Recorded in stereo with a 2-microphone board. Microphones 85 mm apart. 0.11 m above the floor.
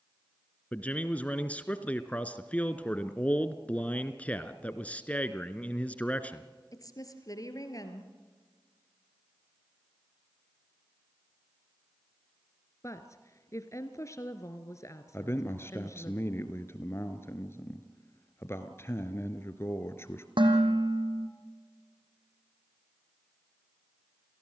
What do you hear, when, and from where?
0.7 s a man speaking: 15° left (ahead or behind), 1.1 m
6.7 s a woman speaking: 45° left (ahead or behind), 2.5 m
12.8 s a woman speaking: 40° left (ahead or behind), 1.3 m
15.1 s a man speaking: 30° left (ahead or behind), 1.3 m
20.4 s dishes clattering: 75° right (ahead or behind), 3 m